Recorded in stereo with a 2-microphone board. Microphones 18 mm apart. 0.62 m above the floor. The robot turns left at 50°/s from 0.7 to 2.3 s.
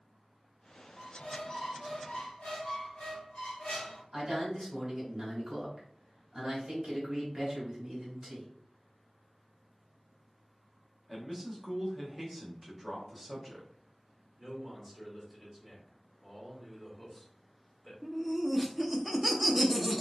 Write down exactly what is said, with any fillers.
I dined this morning at nine o'clock, and I think it agreed better with me than tea. And Missus Gould had hastened to drop the subject. No monster lifted its neck. All knew the hoofs. But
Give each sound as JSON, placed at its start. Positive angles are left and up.
{"t": 1.0, "sound": "a squeak", "azimuth_deg": 165, "distance_m": 1.2}
{"t": 4.1, "sound": "a man speaking", "side_deg": -30, "distance_m": 1.7}
{"t": 11.1, "sound": "a man speaking", "side_deg": -5, "distance_m": 1.0}
{"t": 14.4, "sound": "a man speaking", "side_deg": 5, "distance_m": 1.4}
{"t": 18.0, "sound": "laughter", "side_deg": -5, "distance_m": 0.5}